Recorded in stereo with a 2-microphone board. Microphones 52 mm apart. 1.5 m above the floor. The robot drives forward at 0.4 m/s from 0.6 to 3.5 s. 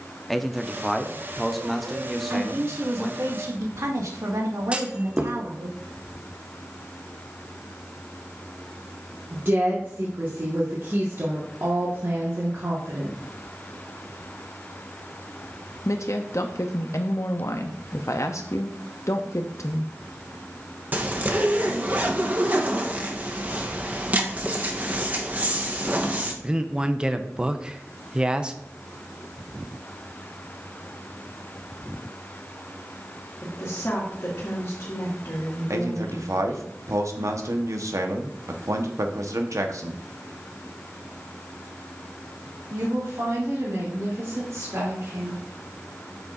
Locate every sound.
0.3 s a man speaking: centre (ahead or behind), 0.8 m
2.3 s a man speaking: 60° right (ahead or behind), 1.9 m; by 5.7 s 75° right (ahead or behind), 1.7 m
4.7 s a clunk: 25° right (ahead or behind), 0.8 m
9.3 s a woman speaking: 50° right (ahead or behind), 1.5 m
15.8 s a woman speaking: 70° left (ahead or behind), 0.6 m
20.9 s a zipper: 35° right (ahead or behind), 0.9 m
26.4 s a man speaking: 20° right (ahead or behind), 0.7 m
33.4 s a woman speaking: 50° left (ahead or behind), 2 m
35.7 s a man speaking: 80° right, 1.1 m
42.7 s a woman speaking: 75° right (ahead or behind), 3 m